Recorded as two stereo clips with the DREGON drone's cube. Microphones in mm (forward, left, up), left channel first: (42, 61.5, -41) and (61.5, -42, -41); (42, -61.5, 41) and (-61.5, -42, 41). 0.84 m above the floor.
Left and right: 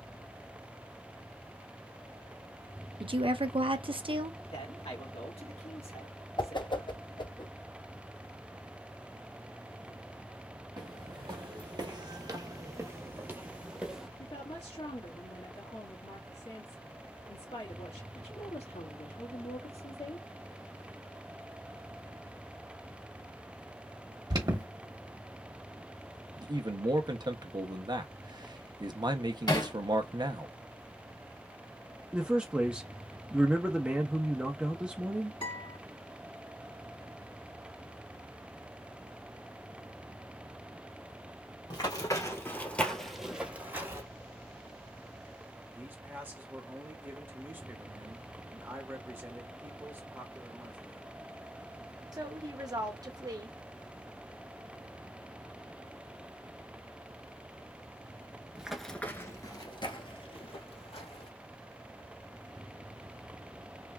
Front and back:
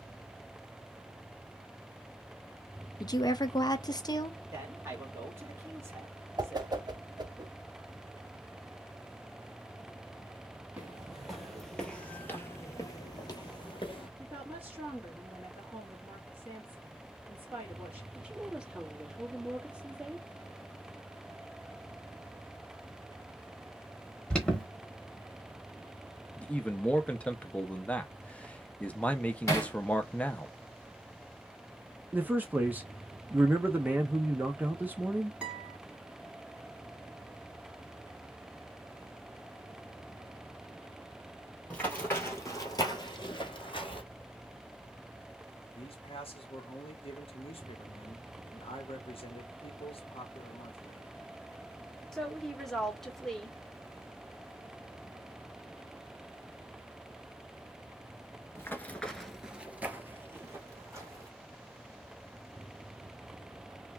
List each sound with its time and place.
3.0 s a woman speaking: 60° right, 0.6 m
4.5 s a man speaking: 110° left, 1.5 m
6.4 s a whoosh: 135° left, 0.5 m
10.8 s footsteps: 115° right, 1.4 m; by 14.1 s 5° left, 1.3 m
14.2 s a woman speaking: 95° left, 1.6 m
18.1 s a woman speaking: 90° left, 1.6 m
24.3 s an alarm: 90° right, 1.3 m
26.4 s a man speaking: 85° right, 0.7 m
29.5 s hammering: 55° left, 1.5 m
32.1 s a man speaking: 140° right, 0.6 m
35.4 s a guitar: 90° left, 1.6 m
41.7 s running footsteps: 60° left, 1.4 m; by 44.0 s 20° right, 1.4 m
45.8 s a man speaking: 10° right, 1.1 m
52.1 s a woman speaking: 95° right, 1.0 m
58.5 s running footsteps: 15° right, 0.8 m; by 61.3 s 115° left, 2.0 m